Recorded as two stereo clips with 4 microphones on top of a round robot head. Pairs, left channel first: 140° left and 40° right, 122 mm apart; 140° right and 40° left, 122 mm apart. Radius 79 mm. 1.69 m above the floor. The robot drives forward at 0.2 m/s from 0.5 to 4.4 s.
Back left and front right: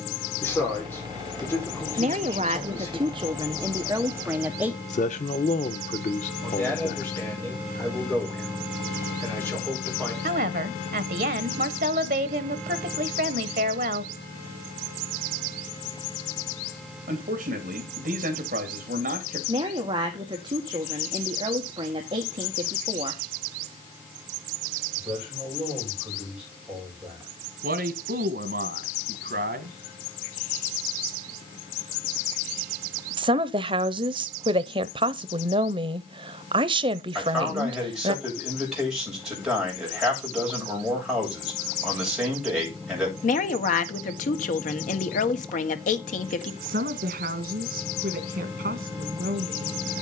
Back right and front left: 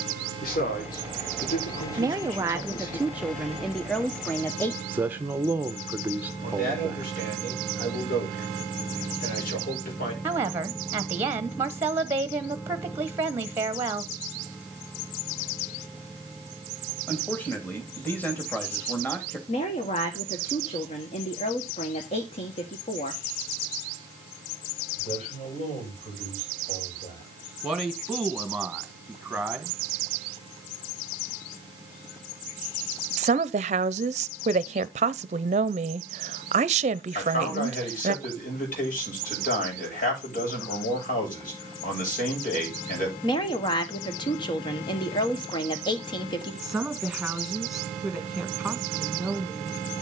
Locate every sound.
0.4 s a man speaking: 145° right, 5.5 m; by 3.0 s 150° right, 6 m
2.0 s a woman speaking: 20° right, 0.7 m; by 4.8 s 95° right, 0.6 m
4.9 s a man speaking: 115° left, 0.9 m
6.4 s a man speaking: 145° right, 5.5 m
10.2 s a woman speaking: 30° right, 1.0 m
17.1 s a man speaking: 65° right, 2.5 m
19.5 s a woman speaking: 100° right, 1.8 m
24.9 s a man speaking: 125° right, 9 m
27.6 s a man speaking: 45° right, 1.8 m
33.2 s a woman speaking: 10° left, 0.6 m
37.1 s a man speaking: 125° right, 8.5 m
43.2 s a woman speaking: 165° left, 1.6 m
46.6 s a woman speaking: 45° right, 1.9 m